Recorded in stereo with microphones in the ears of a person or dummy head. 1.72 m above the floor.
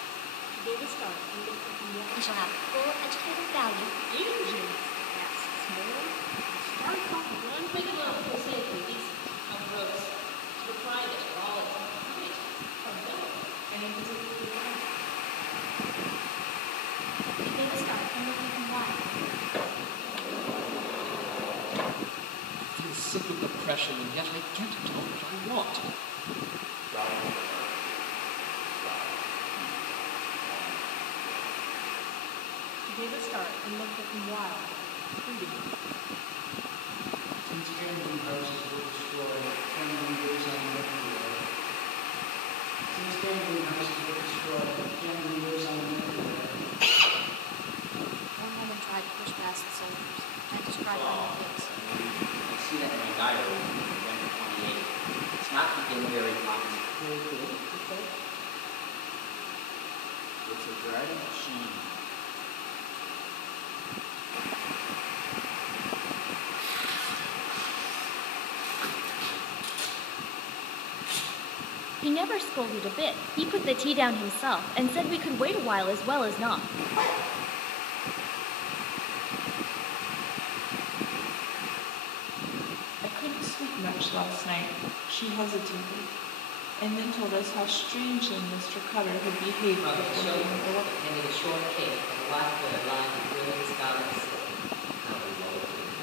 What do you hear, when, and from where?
0.5 s a woman speaking: 35° left (ahead or behind), 1.2 m
2.1 s a woman speaking: 75° left (ahead or behind), 1.5 m
4.1 s a woman speaking: 55° right (ahead or behind), 1.5 m
7.7 s a woman speaking: 40° right (ahead or behind), 5 m
13.7 s a woman speaking: 45° right (ahead or behind), 5 m
17.4 s a woman speaking: 65° right (ahead or behind), 2 m
19.5 s a sliding door: 5° left (ahead or behind), 1.3 m
22.6 s a man speaking: 45° right (ahead or behind), 1.4 m
26.6 s a man speaking: 30° right (ahead or behind), 2.5 m
32.8 s a woman speaking: 20° right (ahead or behind), 1.4 m
37.4 s a man speaking: 65° right (ahead or behind), 6 m
42.9 s a man speaking: 25° left (ahead or behind), 8.5 m
46.8 s a drill: 75° left (ahead or behind), 3 m
48.4 s a woman speaking: 60° right (ahead or behind), 0.7 m
50.8 s a man speaking: 65° left (ahead or behind), 4.5 m
52.5 s a man speaking: 25° right (ahead or behind), 4 m
56.9 s a woman speaking: 15° left (ahead or behind), 2 m
60.5 s a man speaking: 60° left (ahead or behind), 2.5 m
66.5 s a cupboard door: 70° right (ahead or behind), 1.3 m
69.6 s tearing paper: 30° left (ahead or behind), 3.5 m
72.0 s a woman speaking: centre (ahead or behind), 0.6 m
76.9 s a dog barking: 50° left (ahead or behind), 2.5 m
83.0 s a woman speaking: 40° left (ahead or behind), 2.5 m
89.8 s a man speaking: 5° right (ahead or behind), 7 m
95.0 s a man speaking: 30° right (ahead or behind), 5 m